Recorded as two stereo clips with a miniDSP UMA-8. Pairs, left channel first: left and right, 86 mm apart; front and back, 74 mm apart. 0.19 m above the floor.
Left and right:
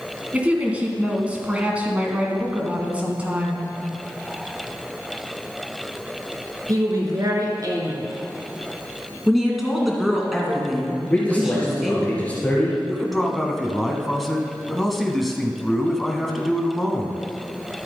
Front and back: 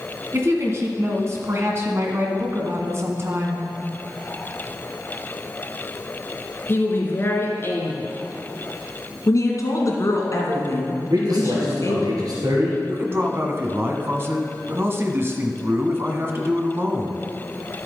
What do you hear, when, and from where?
0.3 s a woman speaking: 155° right, 2 m
6.7 s a woman speaking: 50° right, 2 m
9.3 s a woman speaking: 5° right, 2.5 m
11.1 s a man speaking: 165° left, 3 m
12.9 s a man speaking: straight behind, 1.3 m